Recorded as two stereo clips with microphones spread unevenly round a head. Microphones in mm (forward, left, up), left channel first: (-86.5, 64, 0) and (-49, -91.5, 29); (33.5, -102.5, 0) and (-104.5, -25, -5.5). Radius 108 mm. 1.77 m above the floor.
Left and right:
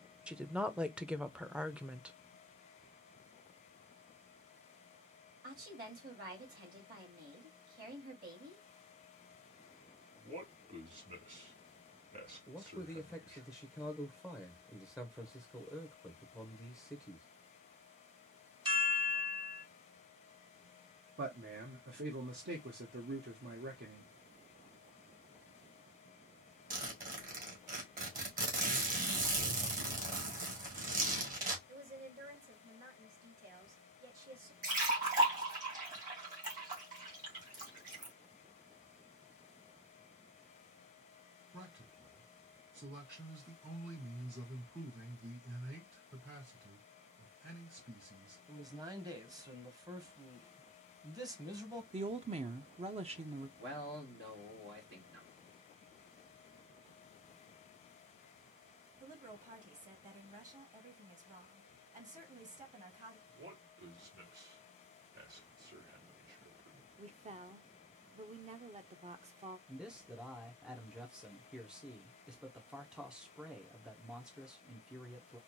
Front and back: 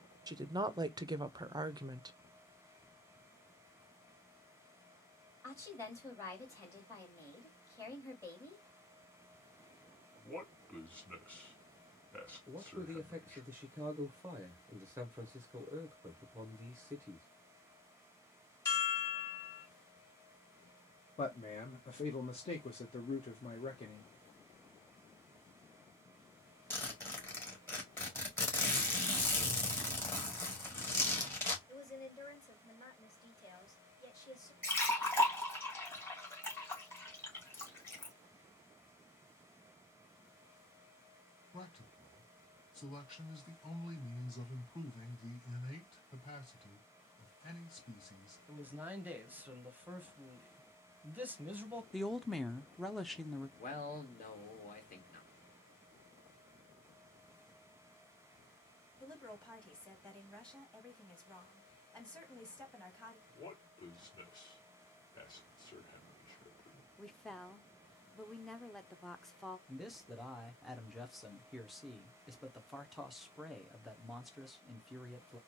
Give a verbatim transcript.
She did not like to give up her argument. Ought she then to arrive attended by a maid, carrying her baby? What business? Asked What Sir were the Henry. effects of the Chicago fire and the San Francisco earthquake upon these cities? But, ma'am, a fatal mistake was at the root of my reckoning. It was an endurance of monotonous details, yet she has... Practically, selection is the only means of improving the innate capacity of any species. It was nine days from the first movie. This miserable... The old mayor, relishing the... Well, no, I think not. The Liberal Party said that in Russia everything is wrong, and certainly Stepan Arkadyevich... What business? Asked Sir Henry sharply. We fell, but we never let the box fall. This that I, Adam Jeffson, here see, is but the far-tossed spray of that monstrous, infuriate...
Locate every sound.
0.3 s a woman speaking: 150° right, 0.6 m
5.4 s a woman speaking: 100° right, 2.5 m
10.2 s a man speaking: 110° right, 2.5 m
12.5 s a man speaking: 145° right, 0.8 m
18.6 s a chime: 85° right, 1.4 m
21.2 s a man speaking: 85° right, 0.9 m
26.7 s a zipper: 105° right, 2.0 m
31.7 s a woman speaking: 95° right, 2.5 m
34.6 s a splash: 105° right, 2 m
41.5 s a man speaking: 85° right, 3 m
48.5 s a man speaking: 130° right, 1.1 m
51.9 s a woman speaking: 120° right, 0.5 m
53.6 s a man speaking: 65° right, 1.5 m
59.0 s a woman speaking: 115° right, 1.8 m
63.3 s a man speaking: 95° right, 2.5 m
67.0 s a woman speaking: 115° right, 0.7 m
69.7 s a man speaking: 115° right, 0.6 m